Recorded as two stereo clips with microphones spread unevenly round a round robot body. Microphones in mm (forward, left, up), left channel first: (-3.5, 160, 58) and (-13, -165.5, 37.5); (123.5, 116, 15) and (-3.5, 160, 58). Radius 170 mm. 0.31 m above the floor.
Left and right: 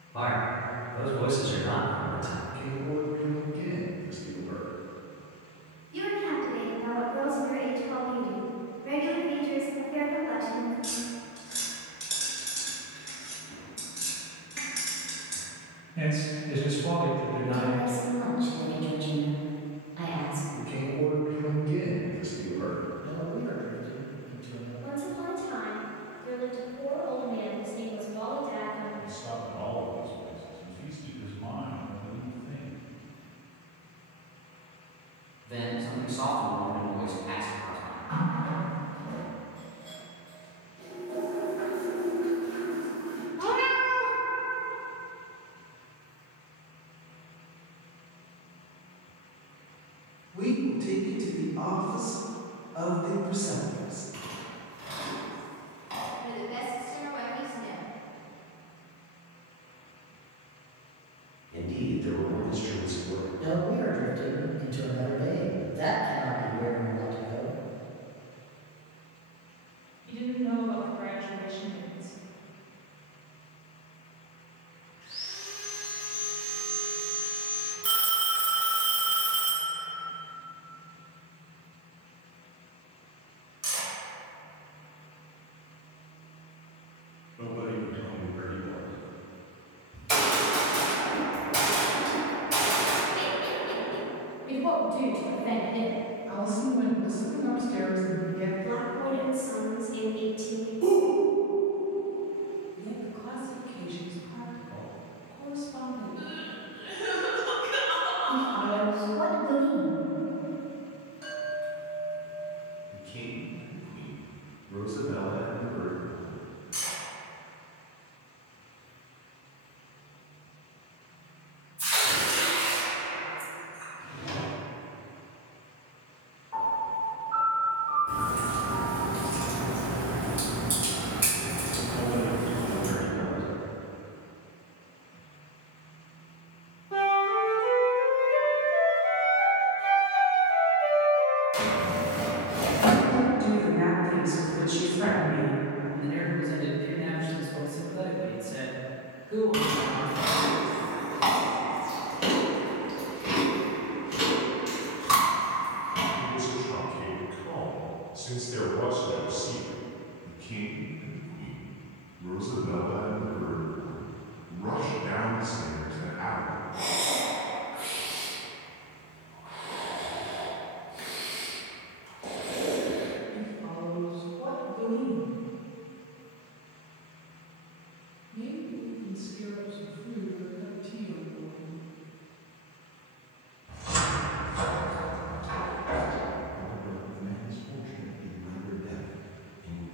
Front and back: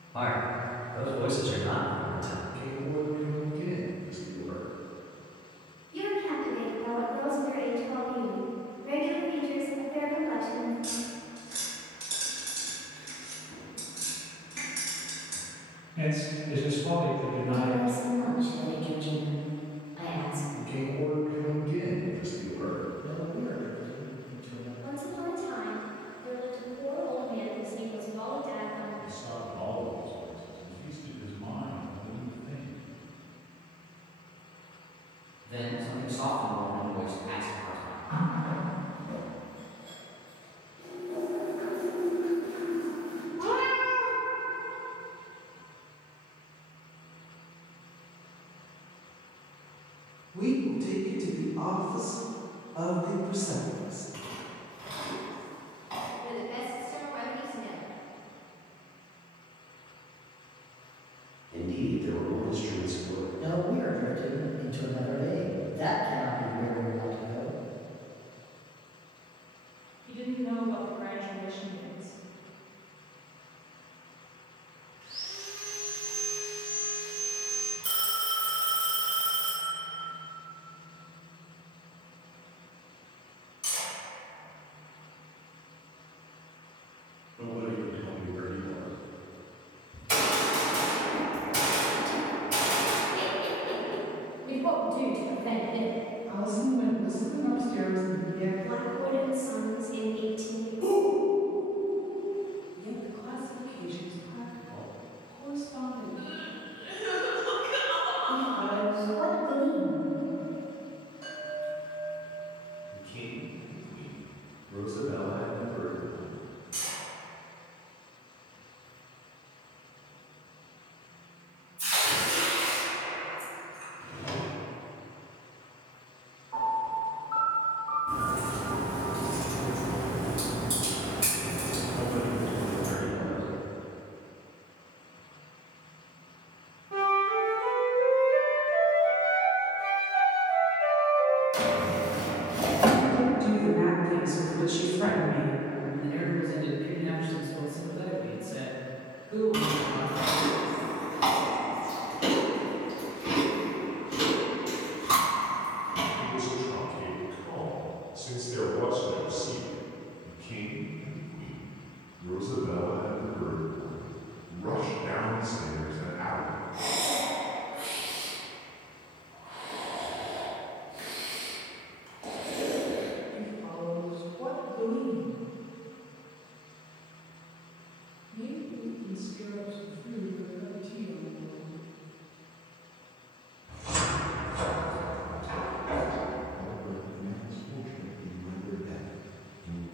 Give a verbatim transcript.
Mark, those voices are not from the town. Getting more than we can get, Miss Lieberberg. You are captivated by what girls of your age call beauty. Regular features, a fair complexion. Hence, it is folly to deny. Would you like some lunch, Lady Georgina? I asked. We can't order to come again, Miss Lieberberg. No, we are. Once upon a time, there lived a poor old man whose name was Molly Datham. He stopped at all of these places and feasted his mind on a new thing. Then something soft and warm in voice passed across my mind. We will take you to the office of the preceptors. They're the best ceremonies known. Indeed, there were orchestras for. No, we are drifting into another day. That cannot be where we want to go. He didn't know about the graduation dates. Nobody would tell me where he was. It won't do to offend him. Allison went whistling upstairs and began Blackwood and Sons in eighteen. Yet the classification is practical, corresponding. What the mean? The king and queen, Rosabella and Bert. She threatened me. And the narrator presented Peter Navishton spoke sympathetically and said, who will be Mister Truncated called, since there was no secret, the king and the queen, Rosabella and the bird, rushed down the stairs and out.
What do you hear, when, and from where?
0.1 s a man speaking: 20° left, 1.2 m; by 2.3 s 110° left, 1.5 m
2.4 s a man speaking: 145° right, 1.4 m
5.9 s a woman speaking: 85° right, 1.7 m
10.8 s tapping: 175° left, 1.0 m
15.9 s a man speaking: 165° right, 1.6 m
17.4 s a woman speaking: 50° right, 0.9 m
20.5 s a man speaking: 160° right, 1.8 m
23.0 s a man speaking: straight behind, 1.7 m
24.8 s a woman speaking: 160° left, 1.3 m
29.0 s a man speaking: 175° right, 1.9 m
35.5 s a man speaking: 175° right, 1.4 m
38.1 s a running tap: 165° right, 1.2 m
43.4 s a cat meowing: 160° right, 1.1 m
50.3 s a woman speaking: straight behind, 1.8 m
54.1 s chewing: 125° right, 1.7 m
56.2 s a woman speaking: 55° left, 1.1 m
61.5 s a man speaking: 125° left, 1.2 m
63.4 s a man speaking: 100° right, 1.1 m
70.1 s a woman speaking: straight behind, 1.8 m
75.0 s sawing: 125° left, 1.4 m
77.8 s a phone ringing: 160° right, 0.6 m
83.6 s cutlery clinking: 20° right, 0.7 m
87.4 s a man speaking: 120° left, 0.9 m
89.9 s a gunshot: straight behind, 1.6 m
93.1 s laughter: 125° left, 1.6 m
94.5 s a woman speaking: 90° left, 1.2 m
96.3 s a woman speaking: 170° right, 1.8 m
98.6 s a woman speaking: 120° left, 1.7 m
100.8 s a shout: 20° left, 1.1 m
102.8 s a woman speaking: 165° right, 1.9 m
106.2 s crying: 175° right, 1.8 m
108.3 s a woman speaking: 165° left, 1.4 m
111.2 s a chime: 170° right, 1.8 m
112.9 s a man speaking: 155° left, 1.7 m
116.7 s cutlery clinking: 150° left, 1.3 m
121.8 s tearing paper: 175° left, 1.5 m
124.0 s a drawer: 50° left, 0.6 m
126.5 s a piano: 30° right, 1.3 m
128.1 s a crack: 160° right, 1.1 m
131.9 s a man speaking: 85° left, 1.7 m
136.9 s a flute: 160° left, 0.6 m
141.5 s a drawer: 85° left, 0.8 m
143.1 s a woman speaking: 160° right, 1.7 m
145.9 s a man speaking: 140° right, 1.1 m
149.5 s chewing: 175° right, 1.2 m
156.2 s a man speaking: 160° left, 1.9 m
160.2 s a man speaking: 175° right, 1.9 m
166.7 s breathing: 150° left, 1.3 m
173.3 s a woman speaking: 20° right, 1.0 m
178.3 s a woman speaking: 120° left, 1.9 m
183.7 s a cupboard door: 155° left, 1.4 m
186.5 s a man speaking: 175° left, 1.5 m